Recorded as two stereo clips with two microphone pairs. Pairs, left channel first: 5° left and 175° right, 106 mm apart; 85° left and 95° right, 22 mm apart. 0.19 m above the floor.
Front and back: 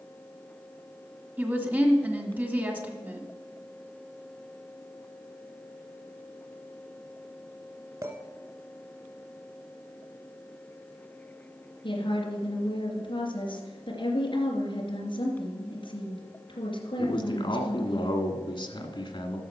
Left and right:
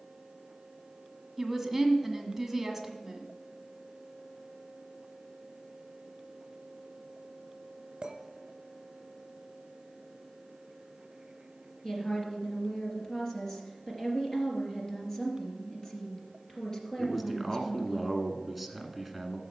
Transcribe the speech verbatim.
He was in an enthusiastic mood. He had hardly been aware of the process, but every hour had done something, it seemed, towards clarifying. It was the awful low of this happy family.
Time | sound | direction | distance
1.4 | a woman speaking | 145° right | 1.6 m
8.0 | a clink | 130° right | 1.5 m
11.8 | a woman speaking | 30° left | 3 m
17.0 | a man speaking | straight ahead | 1.5 m